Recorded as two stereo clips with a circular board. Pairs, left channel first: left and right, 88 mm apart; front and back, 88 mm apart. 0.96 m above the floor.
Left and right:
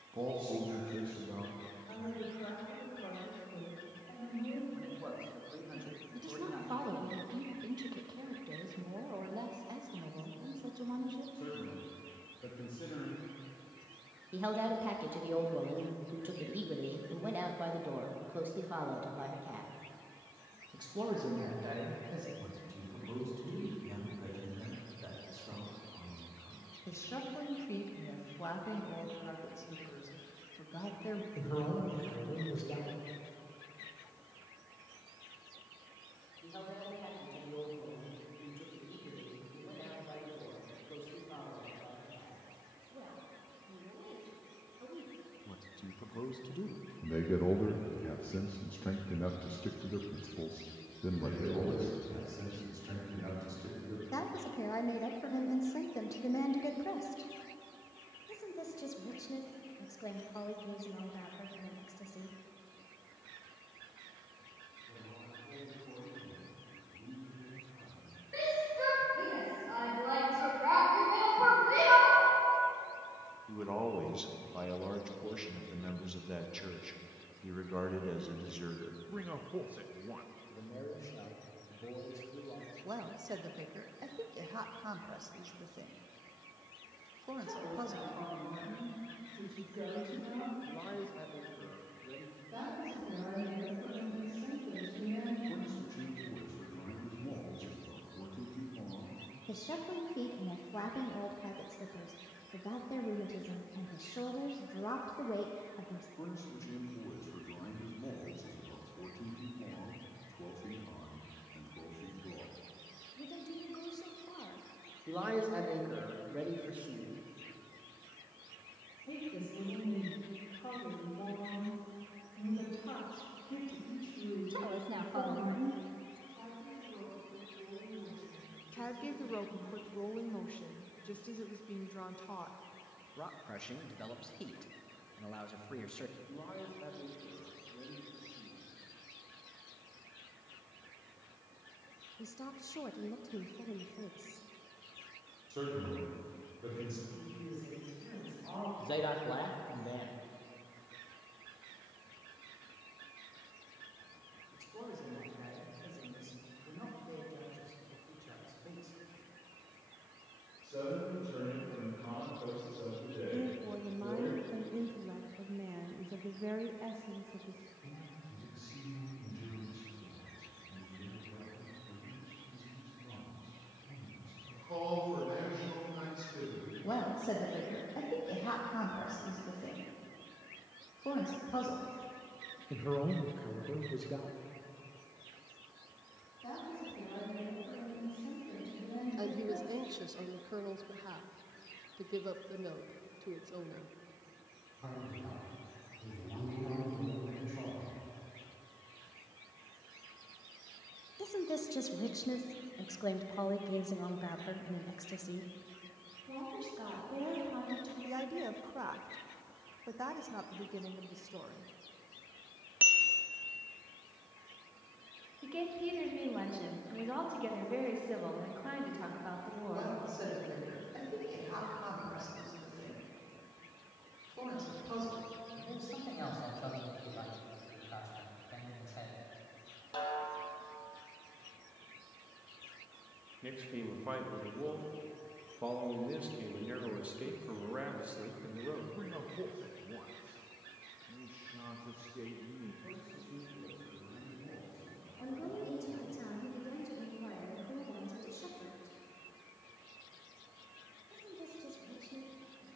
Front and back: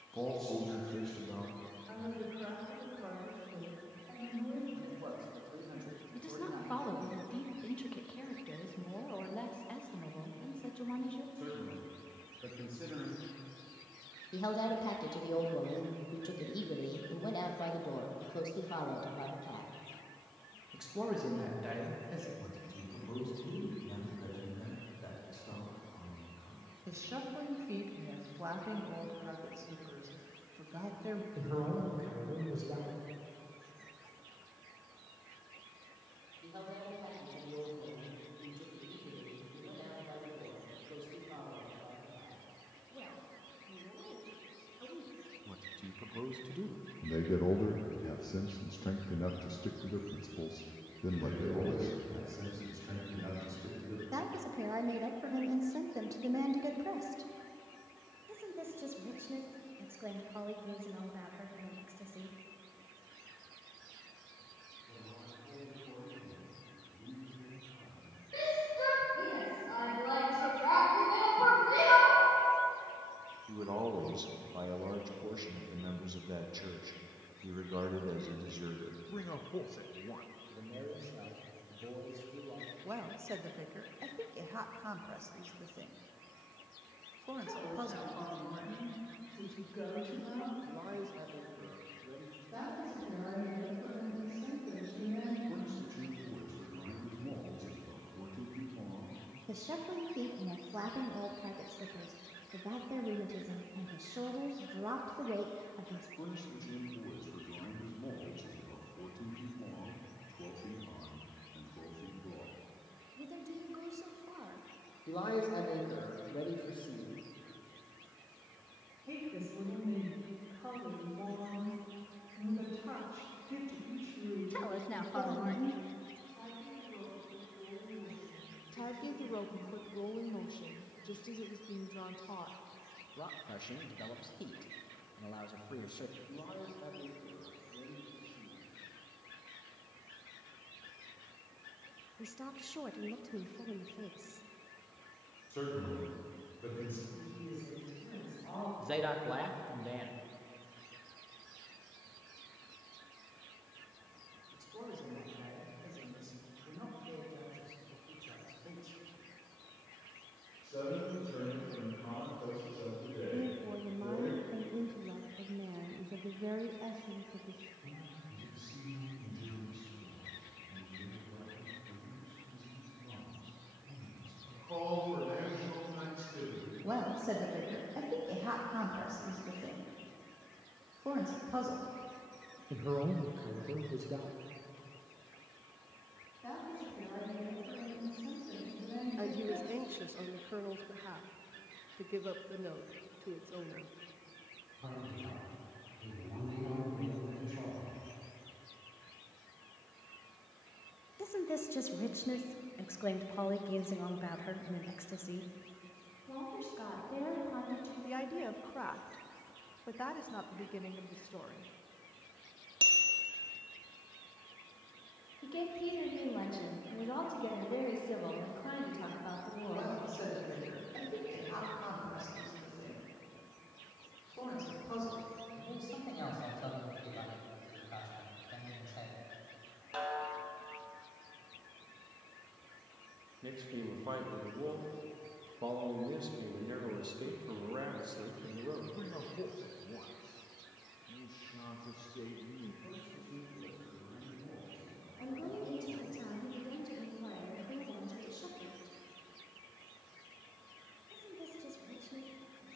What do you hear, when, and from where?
0.1 s a man speaking: 85° right, 1.3 m
1.9 s a woman speaking: 110° left, 3.5 m
4.7 s a man speaking: 165° right, 1.5 m
6.2 s a woman speaking: 75° right, 1.0 m
11.3 s a man speaking: 115° left, 1.3 m
14.3 s a woman speaking: 25° right, 0.9 m
20.7 s a man speaking: 100° right, 1.4 m
22.4 s a man speaking: 40° right, 2.5 m
26.9 s a woman speaking: 135° left, 1.1 m
31.4 s a man speaking: 140° left, 2.5 m
36.4 s a woman speaking: 155° left, 2.5 m
42.9 s a woman speaking: 85° right, 1.8 m
45.5 s a man speaking: 105° left, 0.6 m
47.0 s a man speaking: 25° left, 0.6 m
51.1 s a man speaking: 135° right, 3 m
54.1 s a woman speaking: 135° left, 1.0 m
58.3 s a woman speaking: 125° left, 1.2 m
64.9 s a man speaking: 105° right, 3 m
68.3 s a shout: 35° right, 2.5 m
73.5 s a man speaking: 170° right, 0.9 m
79.1 s a man speaking: 25° right, 0.5 m
80.5 s a man speaking: 135° left, 1.3 m
82.8 s a woman speaking: 125° right, 0.7 m
87.4 s a woman speaking: 80° right, 3 m
90.7 s a man speaking: 160° left, 1.0 m
92.5 s a woman speaking: 130° right, 2.5 m
95.5 s a man speaking: 140° left, 1.1 m
99.5 s a woman speaking: 135° left, 0.6 m
106.2 s a man speaking: 40° left, 1.5 m
113.2 s a woman speaking: 130° left, 1.1 m
115.1 s a man speaking: 15° right, 1.2 m
119.1 s a woman speaking: 120° left, 2.5 m
124.5 s a woman speaking: 75° right, 0.6 m
126.3 s a woman speaking: 80° right, 2.5 m
128.7 s a woman speaking: 20° left, 0.7 m
133.2 s a man speaking: 10° left, 0.7 m
136.3 s a man speaking: 25° left, 1.3 m
142.2 s a woman speaking: 95° left, 0.6 m
145.5 s a man speaking: 65° right, 3 m
147.1 s a woman speaking: 40° right, 4.5 m
148.8 s a man speaking: 100° left, 1.1 m
154.5 s a man speaking: 135° right, 2 m
160.6 s a man speaking: 45° right, 3.5 m
163.3 s a woman speaking: 150° right, 0.5 m
167.8 s a man speaking: 170° left, 2.5 m
174.5 s a man speaking: 115° right, 3.5 m
176.8 s a woman speaking: 130° left, 1.0 m
182.7 s a man speaking: 175° left, 0.7 m
186.4 s a woman speaking: 70° left, 2.5 m
189.2 s a woman speaking: 120° right, 0.6 m
194.8 s a man speaking: 165° right, 3.5 m
201.2 s a woman speaking: 55° left, 0.7 m
206.3 s a woman speaking: 60° right, 2.0 m
208.0 s a woman speaking: 65° right, 0.6 m
212.8 s a bell: 160° right, 1.3 m
215.4 s a woman speaking: 15° right, 1.4 m
219.7 s a woman speaking: 50° right, 3.5 m
225.6 s a man speaking: 40° left, 1.8 m
229.9 s a snare drum: 105° left, 1.4 m
233.4 s a man speaking: 160° right, 1.2 m
238.9 s a man speaking: 25° right, 0.7 m
242.8 s a man speaking: 45° right, 4 m
245.2 s a woman speaking: 35° left, 1.6 m
251.1 s a woman speaking: 125° right, 1.5 m